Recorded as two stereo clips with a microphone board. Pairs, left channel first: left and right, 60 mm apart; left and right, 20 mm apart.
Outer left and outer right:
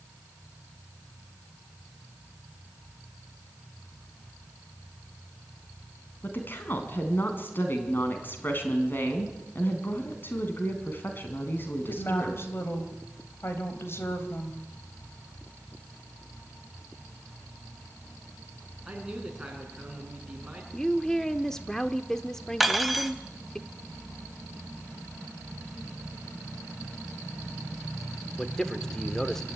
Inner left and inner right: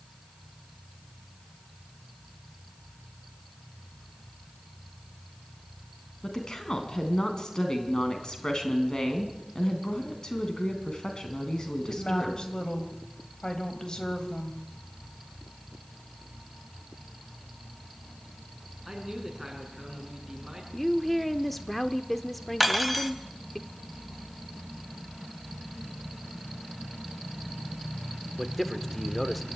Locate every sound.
6.2 s a woman speaking: 35° left (ahead or behind), 3.5 m
11.9 s a woman speaking: 40° left (ahead or behind), 3 m
18.9 s a man speaking: 15° right (ahead or behind), 6 m
20.7 s a woman speaking: 10° left (ahead or behind), 0.7 m
22.6 s cutlery clinking: centre (ahead or behind), 1.4 m
28.4 s a man speaking: 10° left (ahead or behind), 1.5 m